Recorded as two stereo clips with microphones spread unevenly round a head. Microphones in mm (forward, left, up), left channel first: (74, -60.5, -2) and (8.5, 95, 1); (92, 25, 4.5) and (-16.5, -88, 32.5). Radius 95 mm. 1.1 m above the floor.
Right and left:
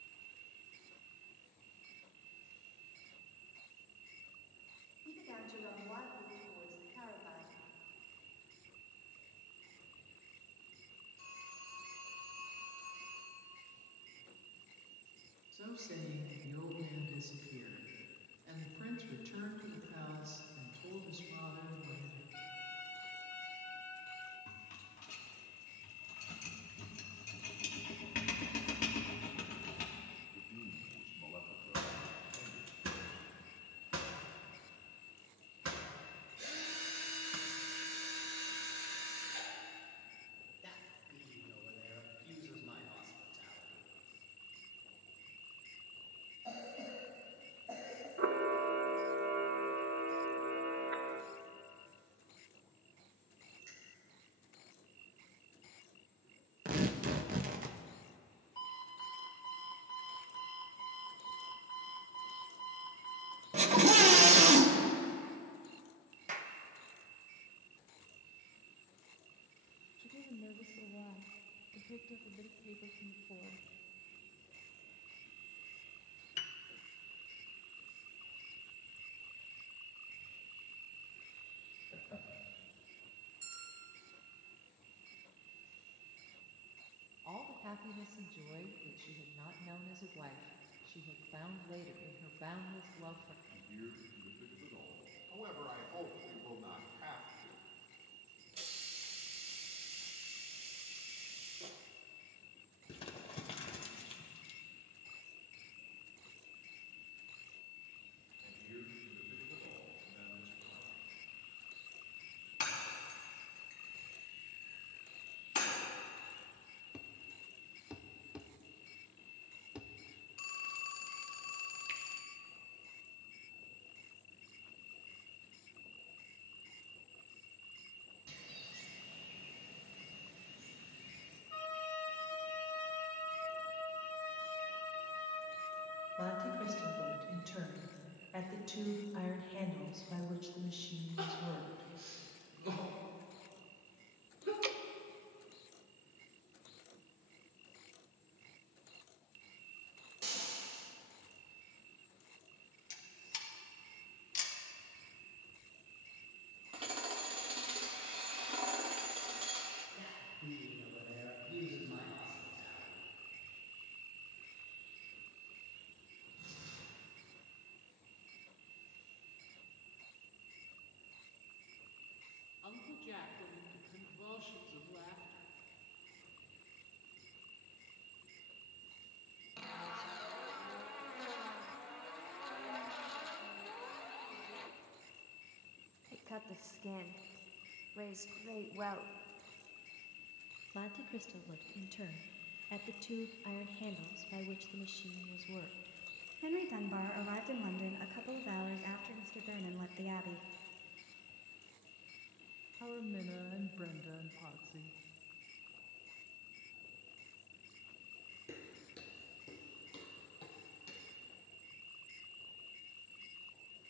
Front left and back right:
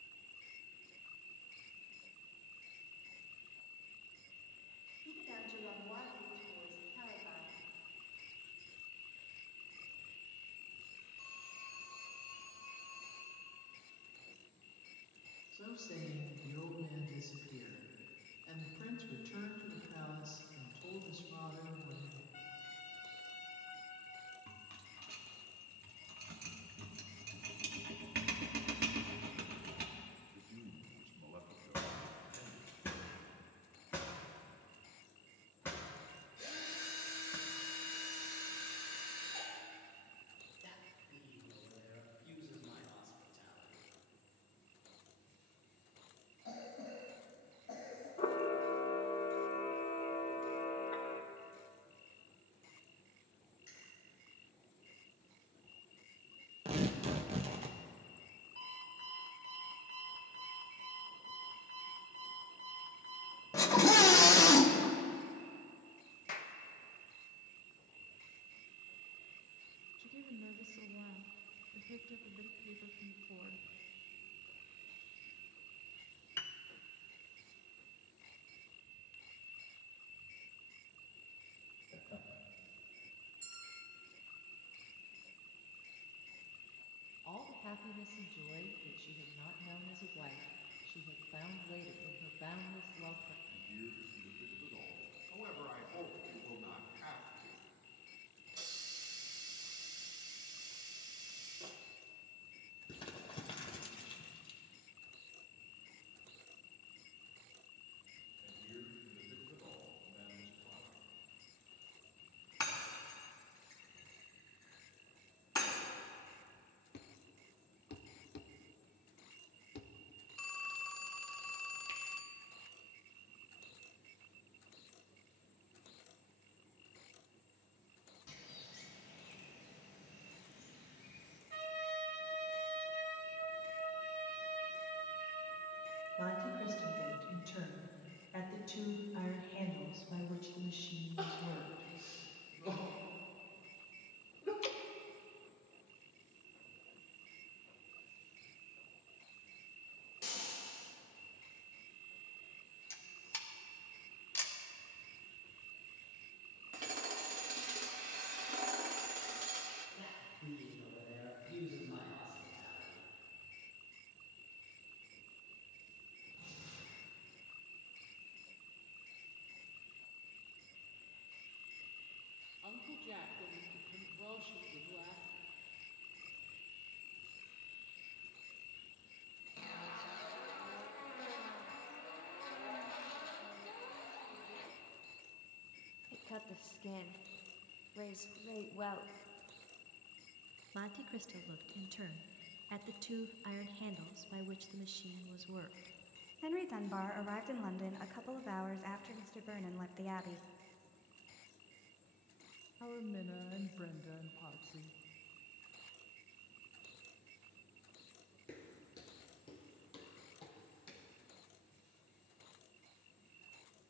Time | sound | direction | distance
5.0 | a woman speaking | 5° right | 3.5 m
11.2 | a phone ringing | 120° left | 5.5 m
15.5 | a woman speaking | 90° left | 2.5 m
22.3 | a trumpet | 10° left | 1.6 m
24.5 | a rattle | 120° right | 1.2 m
30.3 | a man speaking | 140° right | 1.9 m
31.7 | a door slam | 125° left | 1.3 m
36.4 | a drill | 100° left | 5.5 m
40.6 | a man speaking | 20° left | 5 m
46.5 | a cough | 40° left | 2 m
48.2 | a camera shutter | 115° left | 0.7 m
53.7 | a finger snap | 100° left | 4 m
56.6 | tearing paper | 165° left | 0.5 m
58.5 | an alarm clock | 135° right | 1.9 m
63.5 | a scream | 90° left | 0.9 m
66.3 | a clap | 70° left | 0.9 m
70.0 | a woman speaking | 135° right | 0.6 m
76.4 | a piano | 20° right | 0.7 m
81.9 | laughter | 10° left | 1.0 m
83.4 | a bell | 170° left | 1.2 m
87.2 | a woman speaking | 50° left | 0.8 m
93.5 | a man speaking | 165° left | 1.8 m
95.3 | a man speaking | 50° left | 2.5 m
98.5 | a hiss | 155° left | 0.6 m
102.9 | crumpling | 15° right | 1.5 m
108.4 | a man speaking | 125° left | 4 m
112.6 | breaking glass | 25° right | 3 m
116.9 | a thud | 30° left | 0.8 m
120.4 | a phone ringing | 50° right | 0.6 m
121.9 | a finger snap | 150° left | 0.7 m
128.3 | a bird | 80° left | 1.9 m
131.5 | a trumpet | 120° right | 3 m
136.2 | a woman speaking | 25° left | 5 m
141.2 | crying | 130° left | 4 m
144.6 | dripping | 110° left | 0.6 m
150.2 | frying | 90° left | 1.6 m
152.9 | a camera shutter | 25° right | 1.5 m
156.7 | hammering | 175° left | 0.7 m
160.0 | a man speaking | 80° left | 3.5 m
166.2 | tearing paper | 135° left | 4.5 m
172.6 | a woman speaking | 75° right | 2 m
179.6 | a zipper | 20° left | 1.4 m
186.1 | a woman speaking | 45° left | 0.7 m
190.7 | a woman speaking | 125° right | 0.5 m
196.4 | a woman speaking | 120° left | 0.6 m
202.8 | a woman speaking | 45° left | 0.6 m
208.5 | footsteps | 145° left | 1.1 m